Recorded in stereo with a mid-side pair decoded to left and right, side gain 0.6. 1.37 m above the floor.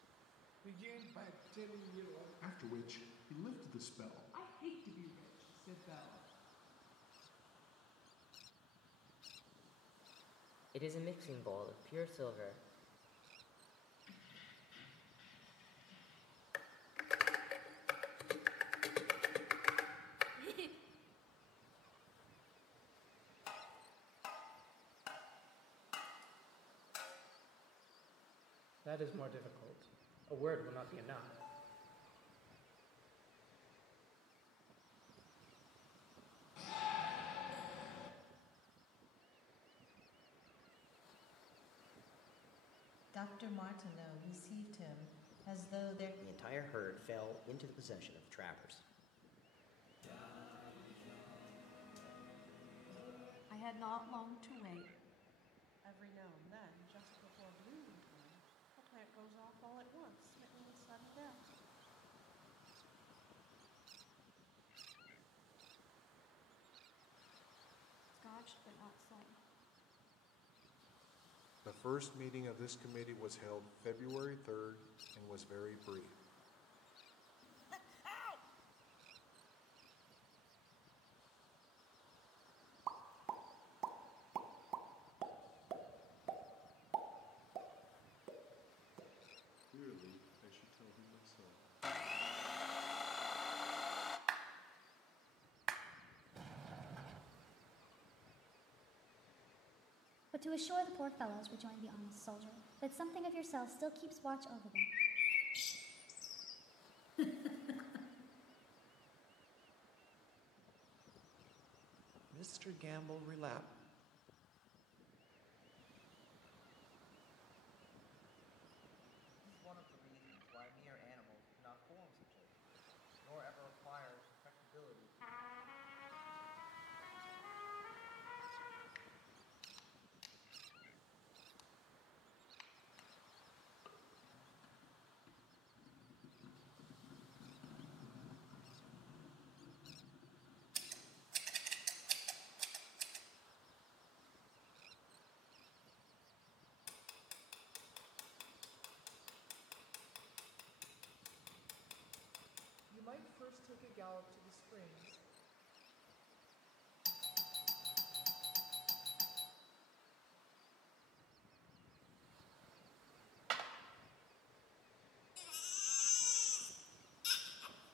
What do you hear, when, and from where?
0.6 s a man speaking: 60° right, 0.6 m; by 2.3 s 80° right, 2 m
2.4 s a man speaking: 70° left, 1.3 m
4.3 s a woman speaking: 65° left, 1.2 m
10.7 s a man speaking: 45° left, 0.5 m
14.1 s keys jangling: 70° left, 1.5 m
16.5 s typing on a keyboard: 50° left, 0.6 m
20.4 s a giggle: 65° right, 0.5 m
23.5 s tapping: 70° left, 1.4 m
28.9 s a woman speaking: 50° right, 0.6 m
31.3 s a ringtone: 65° left, 1.4 m
36.6 s a shout: 65° left, 1.3 m
43.1 s a woman speaking: 70° left, 1.0 m
46.2 s a man speaking: 65° left, 0.6 m
50.0 s singing: 65° left, 0.9 m
53.5 s a woman speaking: 50° left, 0.8 m
55.8 s a woman speaking: 65° right, 0.9 m
68.1 s a woman speaking: 50° left, 0.8 m
71.7 s a man speaking: 55° left, 0.5 m
77.4 s laughter: 35° left, 0.6 m
82.9 s a pop: 60° right, 0.8 m
89.7 s a man speaking: 65° left, 1.4 m
91.8 s a blender: 25° left, 0.5 m
94.3 s a clap: 55° right, 0.7 m
96.3 s a sliding door: 35° right, 0.6 m
100.3 s a woman speaking: 25° right, 0.5 m
104.8 s a bird: 65° left, 0.8 m
107.2 s a giggle: 65° left, 1.2 m
112.3 s a woman speaking: 55° right, 0.6 m
119.4 s a man speaking: 55° left, 0.7 m
125.2 s a trumpet: 70° left, 1.3 m
128.9 s a crack: 65° left, 1.1 m
134.2 s cutlery clinking: 70° left, 1.5 m
140.8 s scissors: 55° right, 0.8 m
146.9 s ticking: 70° left, 1.1 m
152.9 s a woman speaking: 55° right, 0.6 m
157.1 s a doorbell: 5° left, 0.5 m
163.5 s a clap: 65° right, 0.8 m
165.4 s a baby crying: 60° left, 1.1 m